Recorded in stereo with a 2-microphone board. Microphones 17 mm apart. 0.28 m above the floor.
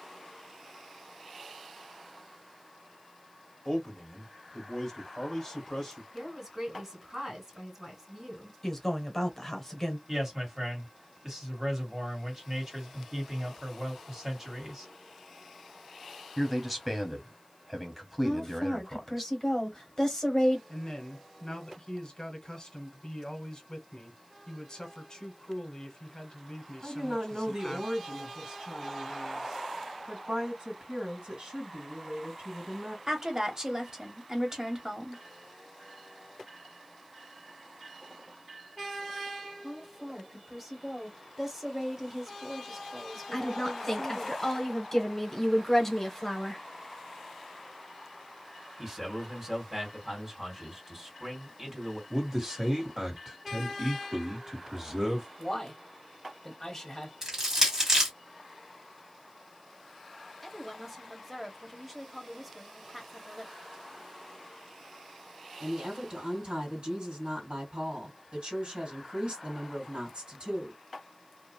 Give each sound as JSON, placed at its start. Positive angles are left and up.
{"t": 3.6, "sound": "a man speaking", "side_deg": 25, "distance_m": 1.3}
{"t": 6.1, "sound": "a woman speaking", "side_deg": -10, "distance_m": 1.9}
{"t": 8.6, "sound": "a woman speaking", "side_deg": 15, "distance_m": 0.9}
{"t": 10.1, "sound": "a man speaking", "side_deg": -20, "distance_m": 1.8}
{"t": 16.4, "sound": "a man speaking", "side_deg": -5, "distance_m": 1.3}
{"t": 18.2, "sound": "a woman speaking", "side_deg": 30, "distance_m": 1.3}
{"t": 20.7, "sound": "a man speaking", "side_deg": 40, "distance_m": 1.5}
{"t": 26.8, "sound": "a woman speaking", "side_deg": -55, "distance_m": 2.0}
{"t": 33.1, "sound": "a woman speaking", "side_deg": -30, "distance_m": 1.1}
{"t": 39.6, "sound": "a woman speaking", "side_deg": -15, "distance_m": 0.9}
{"t": 43.3, "sound": "a woman speaking", "side_deg": 20, "distance_m": 1.0}
{"t": 48.8, "sound": "a man speaking", "side_deg": -20, "distance_m": 2.0}
{"t": 52.1, "sound": "a man speaking", "side_deg": -25, "distance_m": 1.6}
{"t": 55.4, "sound": "a man speaking", "side_deg": 15, "distance_m": 1.0}
{"t": 57.2, "sound": "crushing", "side_deg": -25, "distance_m": 2.0}
{"t": 60.4, "sound": "a woman speaking", "side_deg": -5, "distance_m": 1.0}
{"t": 65.6, "sound": "a woman speaking", "side_deg": -55, "distance_m": 2.0}